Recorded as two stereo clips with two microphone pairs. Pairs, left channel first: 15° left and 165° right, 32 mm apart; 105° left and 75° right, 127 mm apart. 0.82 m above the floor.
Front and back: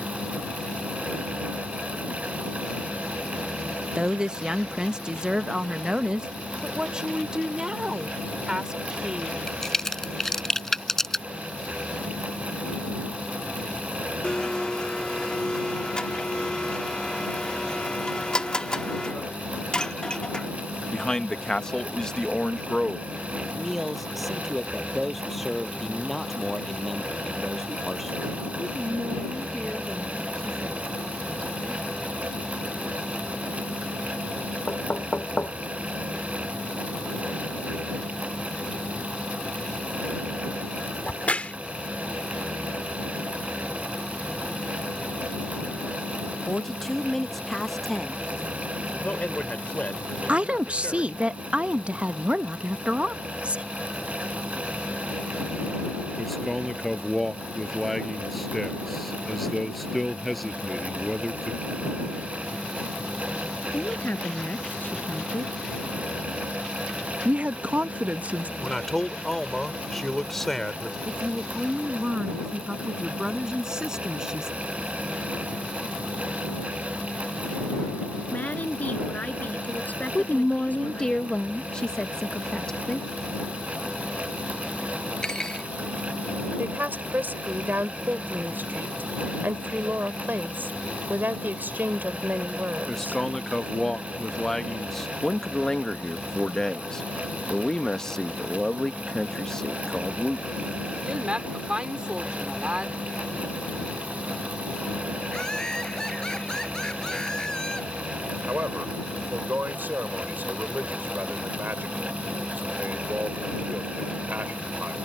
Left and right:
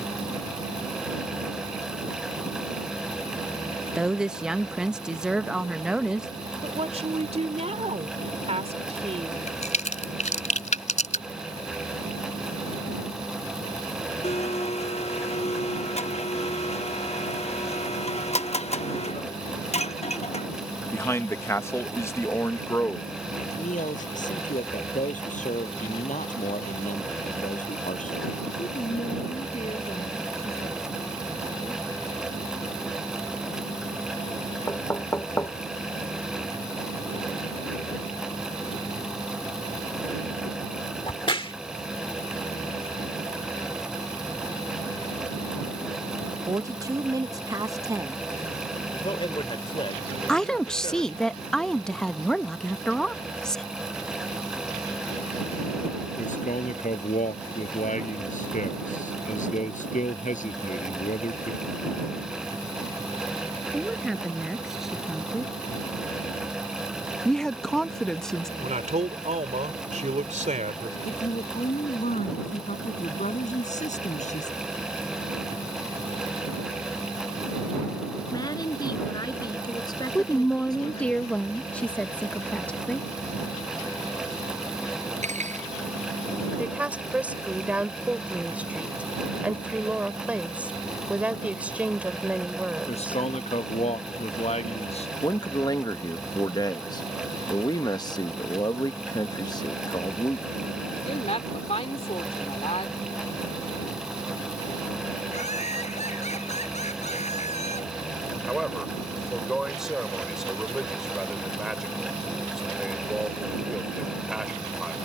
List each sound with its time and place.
4.0 s a woman speaking: 150° right
6.6 s a woman speaking: 105° right
9.5 s a crack: 90° left
14.2 s a blender: 75° left
20.9 s a man speaking: 60° left
23.4 s a man speaking: 105° left
28.6 s a woman speaking: 75° left
34.7 s knocking: 35° left
41.1 s a crack: 60° left
46.5 s a woman speaking: 60° right
48.9 s a man speaking: 60° left
50.3 s a woman speaking: 170° right
56.2 s a man speaking: 100° left
63.7 s a woman speaking: 15° left
67.2 s a woman speaking: 170° right
68.6 s a man speaking: 65° right
71.0 s a woman speaking: 125° left
78.3 s a woman speaking: 50° left
80.2 s a woman speaking: 40° left
85.2 s cutlery clinking: 55° right
86.6 s a woman speaking: 155° right
92.9 s a man speaking: 90° left
95.2 s a man speaking: 75° left
101.0 s a woman speaking: 140° left
105.3 s laughter: 80° left
108.5 s a man speaking: 160° right